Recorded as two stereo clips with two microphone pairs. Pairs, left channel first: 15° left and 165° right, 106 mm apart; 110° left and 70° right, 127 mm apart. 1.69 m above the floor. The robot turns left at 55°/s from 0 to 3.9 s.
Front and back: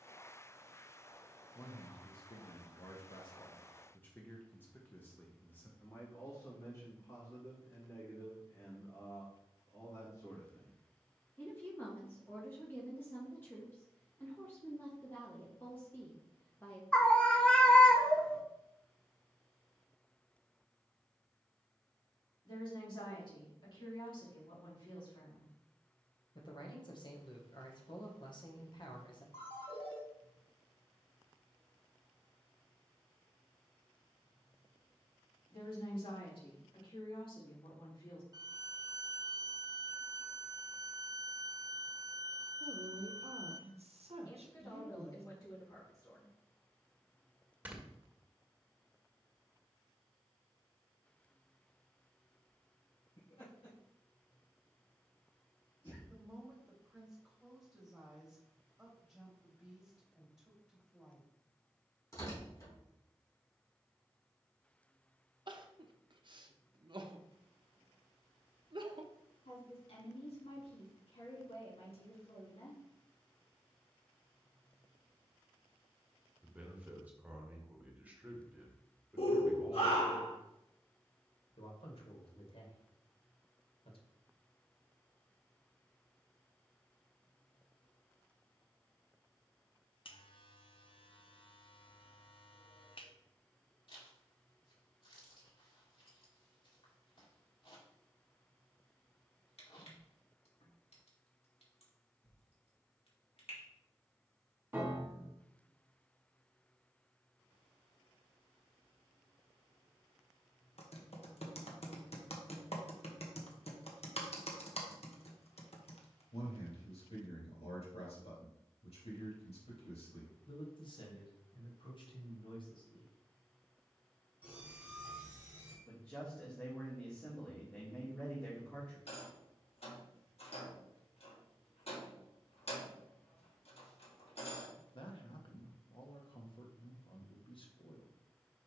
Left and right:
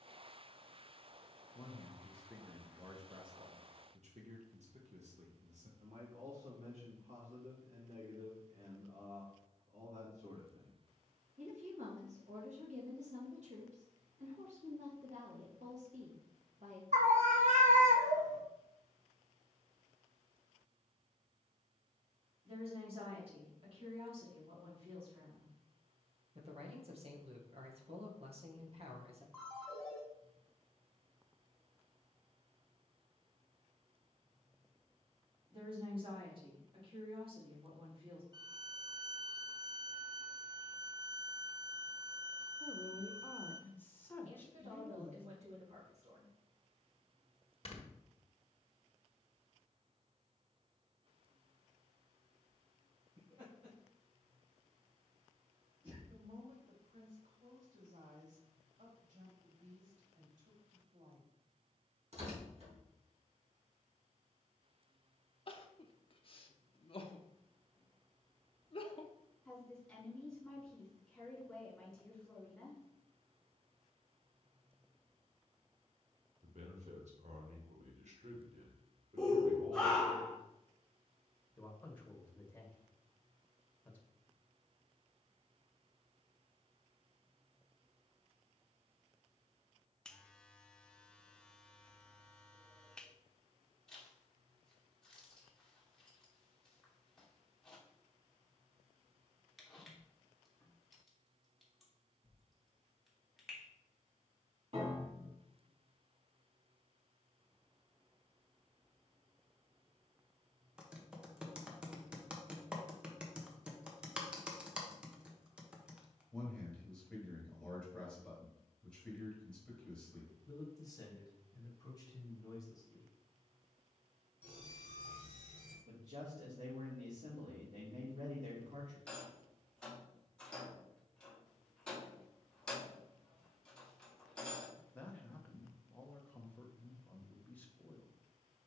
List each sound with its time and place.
1.6 s a man speaking: 75° left, 1.0 m; by 5.7 s 55° right, 1.0 m
5.8 s a man speaking: 45° right, 3 m
11.4 s a woman speaking: 55° right, 1.8 m
16.9 s a scream: 65° right, 1.2 m
22.4 s a woman speaking: 30° right, 3.5 m
26.4 s a man speaking: 30° right, 1.6 m
29.3 s a ringtone: 30° left, 3.5 m
35.5 s a woman speaking: 20° right, 3.5 m
38.3 s a violin: 120° right, 0.5 m
42.6 s a woman speaking: 175° right, 0.7 m
44.2 s a woman speaking: 40° right, 3 m
47.6 s snoring: 120° left, 1.3 m
53.2 s laughter: 20° right, 2.5 m
56.1 s a woman speaking: 80° right, 3 m
62.1 s tearing paper: 40° right, 4 m
65.5 s crying: 150° left, 0.7 m
69.5 s a woman speaking: 30° left, 3.5 m
76.4 s a man speaking: 90° right, 1.7 m
79.2 s a shout: 25° left, 2.5 m
81.6 s a man speaking: 35° left, 2 m
90.0 s a buzzer: 30° left, 0.6 m
93.9 s a zipper: 30° left, 2 m
99.6 s crushing: 25° left, 1.9 m
104.7 s a piano: 95° right, 2.5 m
110.8 s typing on a keyboard: 15° left, 1.2 m
116.3 s a man speaking: 30° left, 4 m
120.5 s a man speaking: 50° left, 1.7 m
124.4 s a squeak: 95° right, 2.5 m
125.9 s a man speaking: 55° right, 2.5 m
129.1 s a rattle: 30° left, 1.5 m
134.8 s a man speaking: 40° left, 1.1 m